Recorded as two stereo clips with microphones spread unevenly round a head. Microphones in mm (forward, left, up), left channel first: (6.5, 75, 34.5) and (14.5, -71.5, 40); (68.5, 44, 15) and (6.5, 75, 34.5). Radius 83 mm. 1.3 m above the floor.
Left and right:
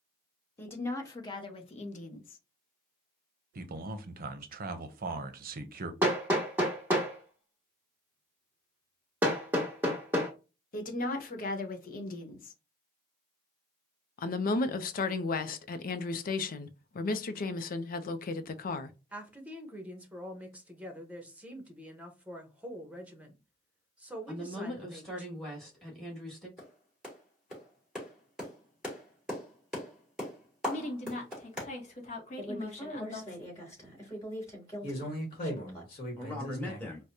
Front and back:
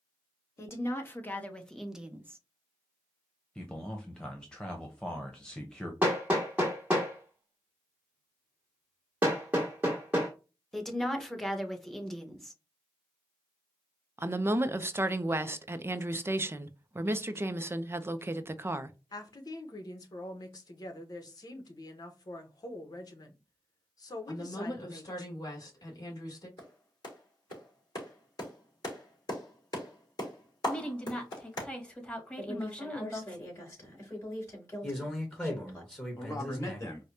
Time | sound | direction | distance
0.6 | a woman speaking | 15° left | 1.5 m
3.5 | a man speaking | 100° right | 0.7 m
6.0 | hammering | 160° right | 1.1 m
10.7 | a woman speaking | 60° left | 1.1 m
14.2 | a woman speaking | 90° left | 0.6 m
19.1 | a woman speaking | 5° right | 1.0 m
24.3 | a woman speaking | 5° left | 1.8 m
26.6 | a clap | straight ahead | 3 m
30.7 | a woman speaking | 50° left | 1.6 m
32.4 | a woman speaking | 20° left | 3 m
34.8 | a man speaking | 40° left | 1.5 m
36.2 | a man speaking | 15° left | 1.8 m